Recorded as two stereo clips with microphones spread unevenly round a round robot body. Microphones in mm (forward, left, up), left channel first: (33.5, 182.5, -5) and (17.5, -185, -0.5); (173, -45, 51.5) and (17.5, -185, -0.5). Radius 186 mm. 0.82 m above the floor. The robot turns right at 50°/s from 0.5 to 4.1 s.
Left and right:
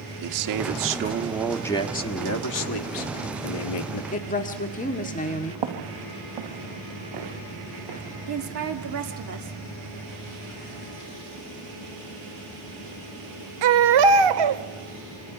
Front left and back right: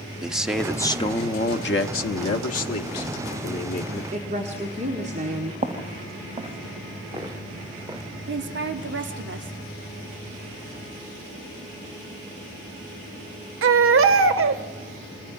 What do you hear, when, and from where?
0.2 s a man speaking: 55° right, 1.5 m; by 4.0 s 120° left, 1.5 m
4.1 s a woman speaking: 160° left, 1.6 m
5.6 s footsteps: 80° right, 4 m; by 8.0 s 60° right, 5 m
8.3 s a woman speaking: 145° right, 2 m
13.6 s a baby crying: 120° right, 1.5 m